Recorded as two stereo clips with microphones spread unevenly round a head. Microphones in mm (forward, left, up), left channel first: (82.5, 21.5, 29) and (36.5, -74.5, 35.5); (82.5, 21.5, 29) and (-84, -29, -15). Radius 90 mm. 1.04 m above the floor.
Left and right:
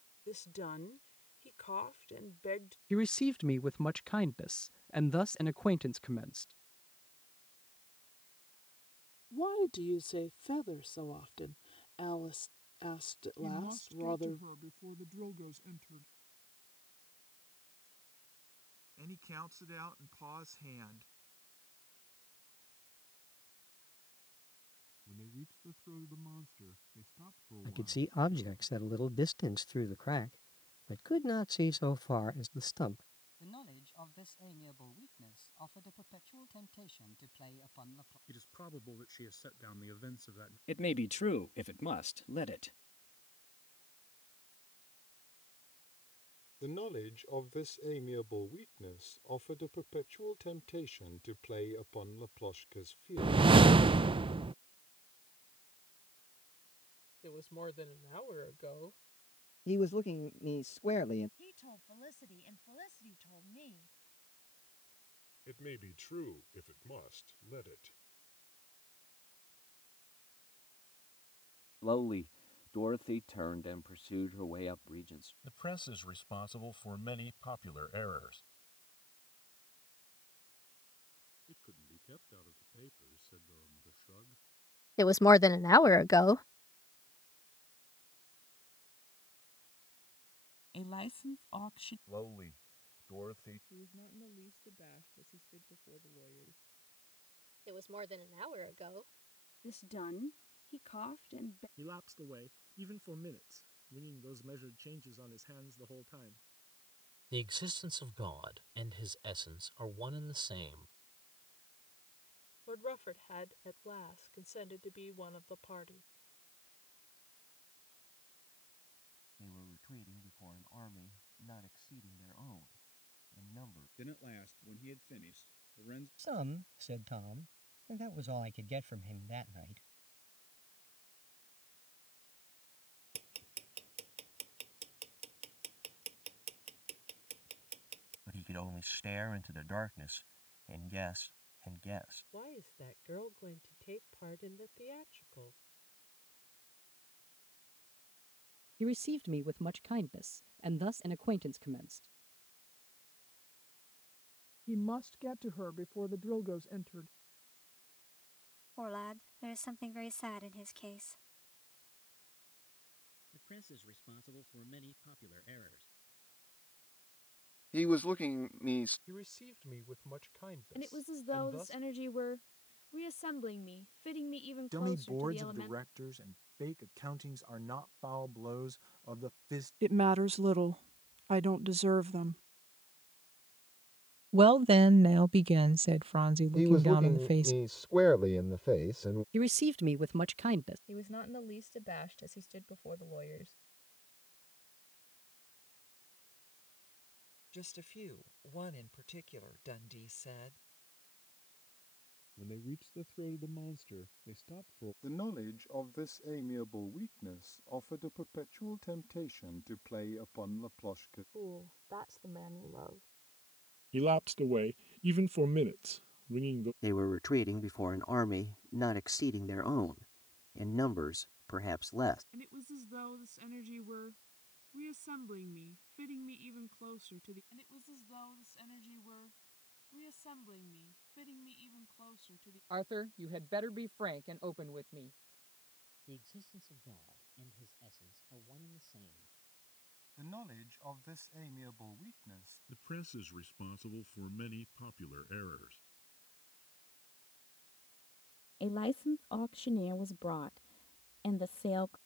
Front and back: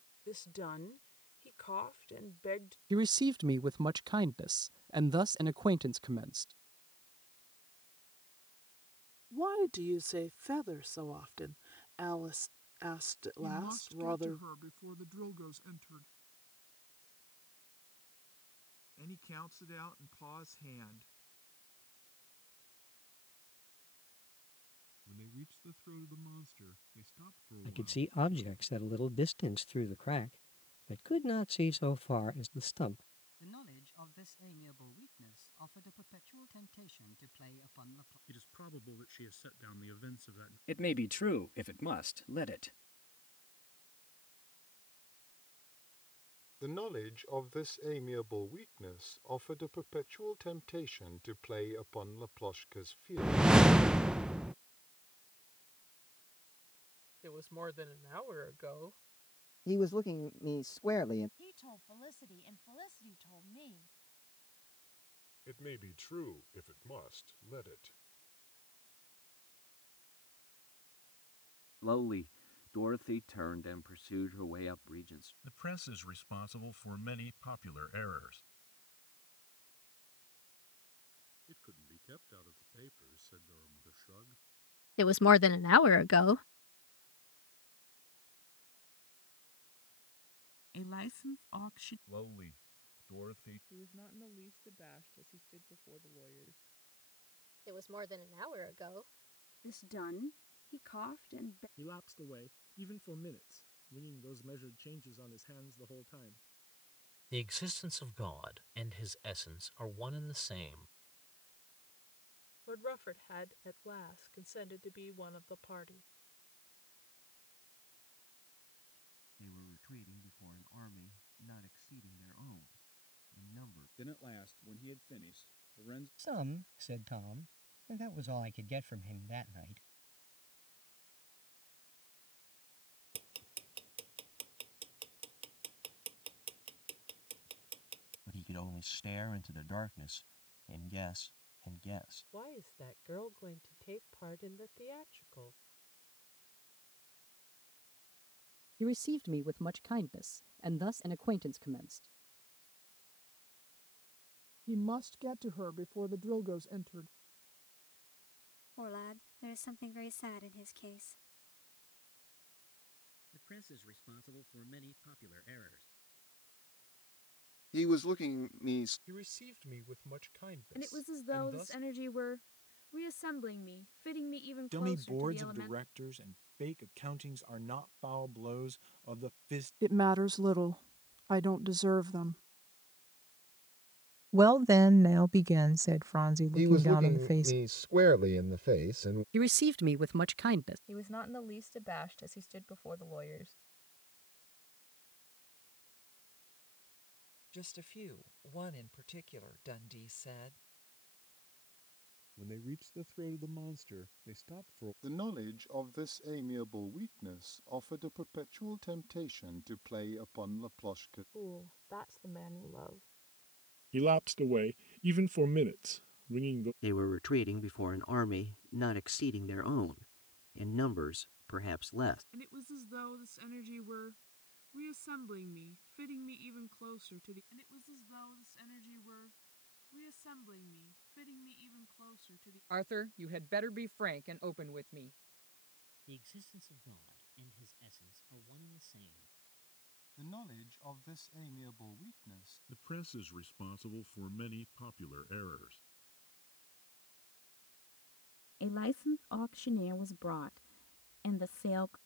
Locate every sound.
0.3 s a woman speaking: 70° left
2.9 s a man speaking: 145° left
9.3 s a woman speaking: 120° left
13.4 s a woman speaking: 160° right
19.0 s a man speaking: 55° right
25.1 s a man speaking: 170° left
27.6 s a man speaking: 80° left
33.4 s a man speaking: 25° left
38.3 s a man speaking: 10° left
40.7 s a man speaking: 65° left
46.6 s a man speaking: 105° left
53.2 s a whoosh: 90° right
57.2 s a woman speaking: 120° left
59.7 s a man speaking: 90° left
61.4 s a woman speaking: 80° left
65.5 s a man speaking: 80° left
71.8 s a man speaking: 30° left
75.4 s a man speaking: 20° left
81.5 s a man speaking: 125° left
85.0 s a woman speaking: 5° left
90.7 s a woman speaking: 30° left
92.1 s a man speaking: 5° left
93.7 s a woman speaking: 100° left
97.7 s a woman speaking: 90° right
99.6 s a woman speaking: 60° left
101.8 s a man speaking: 55° right
107.3 s a man speaking: 75° right
112.7 s a woman speaking: 55° left
119.4 s a man speaking: 20° left
124.0 s a man speaking: 80° left
126.2 s a man speaking: 110° right
133.2 s ticking: 100° right
138.3 s a man speaking: 45° right
142.3 s a woman speaking: 80° left
148.8 s a man speaking: 100° right
154.7 s a woman speaking: 140° left
158.8 s a woman speaking: 20° right
163.3 s a man speaking: 55° left
167.7 s a man speaking: 10° right
169.1 s a man speaking: 150° left
170.8 s a woman speaking: 55° left
174.7 s a man speaking: 170° right
179.8 s a woman speaking: 105° right
184.3 s a woman speaking: 105° right
186.5 s a man speaking: 155° left
189.3 s a man speaking: 145° right
190.9 s a woman speaking: 95° left
197.5 s a woman speaking: 65° left
202.4 s a man speaking: 125° left
205.0 s a man speaking: 130° left
211.3 s a woman speaking: 65° right
213.9 s a man speaking: 135° right
216.8 s a man speaking: 10° left
222.3 s a woman speaking: 125° right
227.5 s a woman speaking: 40° left
232.7 s a woman speaking: 165° right
236.1 s a man speaking: straight behind
240.2 s a man speaking: 50° right
242.7 s a man speaking: 75° left
248.6 s a woman speaking: 30° left